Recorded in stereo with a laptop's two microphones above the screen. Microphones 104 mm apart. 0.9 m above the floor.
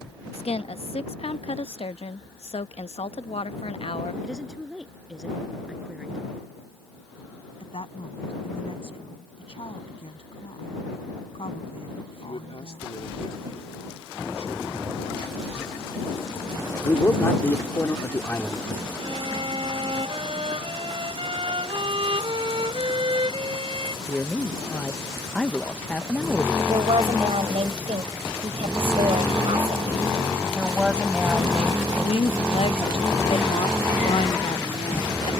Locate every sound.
0.3 s a woman speaking: 70° left (ahead or behind)
4.2 s a woman speaking: 5° right (ahead or behind)
7.6 s a woman speaking: 60° left (ahead or behind)
12.1 s a man speaking: 70° left (ahead or behind)
16.8 s a man speaking: 25° left (ahead or behind)
19.0 s a violin: 60° right (ahead or behind)
24.1 s a man speaking: 10° left (ahead or behind)
26.6 s a woman speaking: 70° right (ahead or behind)
30.4 s a woman speaking: 10° right (ahead or behind)
32.0 s a woman speaking: 65° left (ahead or behind)